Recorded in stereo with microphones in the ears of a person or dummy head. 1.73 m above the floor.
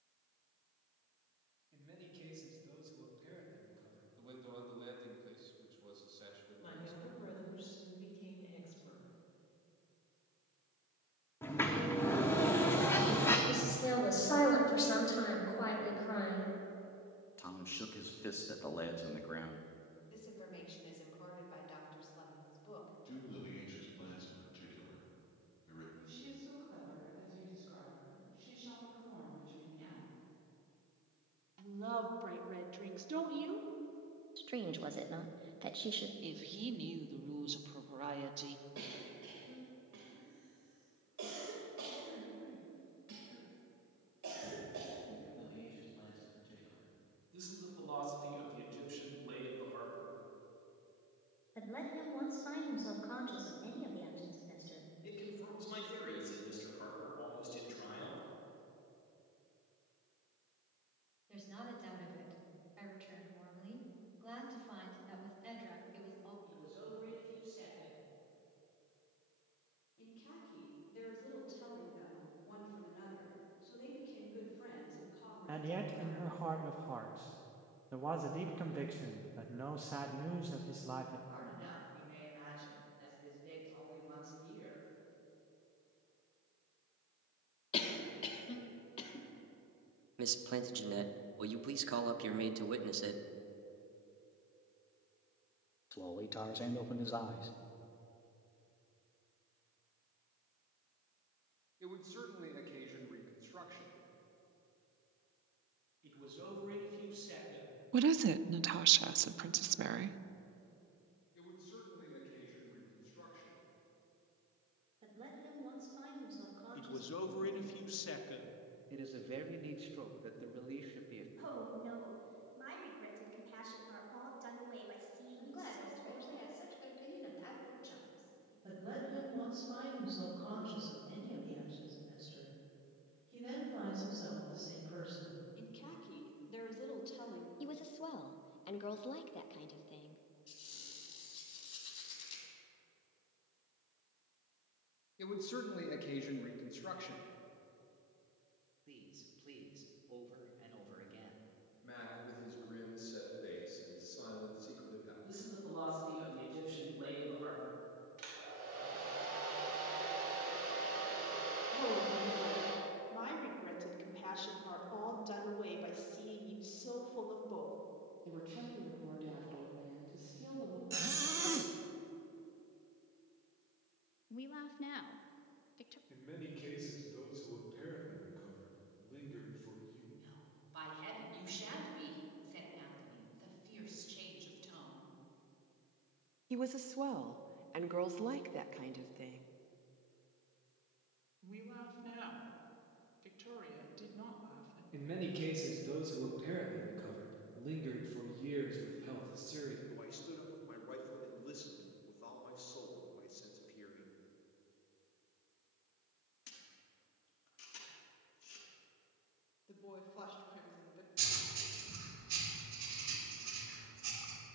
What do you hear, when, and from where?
1.7 s a man speaking: 30° right (ahead or behind), 4 m
4.2 s a man speaking: 25° right (ahead or behind), 2.5 m
6.6 s a woman speaking: 35° left (ahead or behind), 3 m
11.4 s a sliding door: 10° left (ahead or behind), 0.9 m
13.5 s a woman speaking: 20° left (ahead or behind), 3 m
17.4 s a man speaking: 15° left (ahead or behind), 0.9 m
20.1 s a woman speaking: 35° left (ahead or behind), 3 m
23.1 s a man speaking: 35° left (ahead or behind), 4 m
25.9 s a woman speaking: 75° right (ahead or behind), 5 m
31.6 s a woman speaking: 50° right (ahead or behind), 1.5 m
34.4 s a woman speaking: 25° right (ahead or behind), 0.7 m
36.2 s a woman speaking: 35° right (ahead or behind), 0.9 m
38.8 s a cough: 80° right, 2.5 m
45.2 s a man speaking: 25° left (ahead or behind), 3.5 m
47.3 s a man speaking: 80° right, 5 m
51.5 s a woman speaking: 10° left (ahead or behind), 2.5 m
55.0 s a man speaking: 55° left (ahead or behind), 4 m
61.3 s a woman speaking: 5° right (ahead or behind), 4 m
66.4 s a man speaking: 70° right (ahead or behind), 3.5 m
70.0 s a woman speaking: 55° left (ahead or behind), 4 m
75.5 s a man speaking: 10° right (ahead or behind), 0.6 m
81.3 s a woman speaking: 55° right (ahead or behind), 5 m
87.7 s a cough: 40° left (ahead or behind), 1.5 m
90.2 s a man speaking: 85° right, 0.9 m
95.9 s a man speaking: 15° left (ahead or behind), 0.8 m
101.8 s a man speaking: 20° right (ahead or behind), 1.3 m
106.0 s a man speaking: 55° right (ahead or behind), 4 m
107.9 s a woman speaking: 65° right (ahead or behind), 0.5 m
111.3 s a man speaking: 75° left (ahead or behind), 2.5 m
115.0 s a woman speaking: 35° right (ahead or behind), 2.5 m
116.8 s a man speaking: 80° left, 0.9 m
118.9 s a man speaking: 30° right (ahead or behind), 1.0 m
121.4 s a woman speaking: 85° right, 3 m
125.4 s a woman speaking: 20° left (ahead or behind), 4.5 m
128.6 s a woman speaking: 30° right (ahead or behind), 4.5 m
135.6 s a woman speaking: 35° left (ahead or behind), 1.9 m
137.6 s a woman speaking: 35° left (ahead or behind), 0.6 m
140.5 s a squeak: 35° left (ahead or behind), 3 m
145.2 s a man speaking: 60° left (ahead or behind), 0.8 m
148.9 s a man speaking: 40° right (ahead or behind), 1.6 m
151.8 s a man speaking: 90° left, 2.5 m
155.2 s a man speaking: 85° right, 4.5 m
158.2 s a hair dryer: 50° right (ahead or behind), 3 m
161.7 s a woman speaking: 35° left (ahead or behind), 2 m
168.2 s a woman speaking: 40° right (ahead or behind), 1.6 m
170.9 s a zipper: 15° right (ahead or behind), 0.7 m
174.3 s a woman speaking: 50° left (ahead or behind), 0.7 m
176.1 s a man speaking: 5° left (ahead or behind), 1.8 m
180.1 s a woman speaking: 65° right (ahead or behind), 3.5 m
186.5 s a woman speaking: 45° right (ahead or behind), 0.6 m
191.4 s a woman speaking: 60° right (ahead or behind), 2 m
194.9 s a man speaking: 50° right (ahead or behind), 1.2 m
199.9 s a man speaking: 50° left (ahead or behind), 1.5 m
206.5 s a camera shutter: 60° left (ahead or behind), 2 m
209.7 s a woman speaking: 35° left (ahead or behind), 2 m
211.2 s writing: 70° right (ahead or behind), 3.5 m